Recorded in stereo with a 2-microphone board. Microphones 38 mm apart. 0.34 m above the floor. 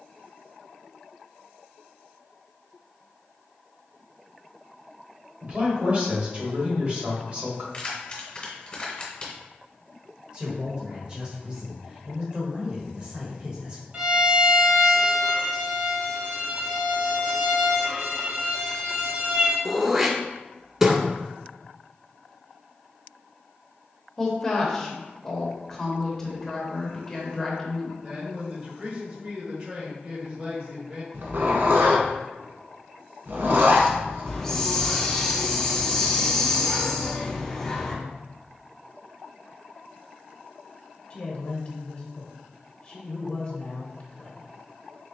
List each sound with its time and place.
5.4 s a man speaking: 35° right (ahead or behind), 1.5 m
7.7 s keys jangling: 25° left (ahead or behind), 1.6 m
10.3 s a man speaking: 25° right (ahead or behind), 1.1 m
13.9 s a violin: 30° right (ahead or behind), 1.0 m
19.6 s throat clearing: 10° right (ahead or behind), 0.7 m
24.2 s a woman speaking: 15° left (ahead or behind), 0.9 m
28.0 s a man speaking: 40° right (ahead or behind), 1.6 m
31.1 s a zipper: 70° right (ahead or behind), 0.9 m
34.3 s a hiss: 15° left (ahead or behind), 1.1 m
41.1 s a man speaking: 30° left (ahead or behind), 1.0 m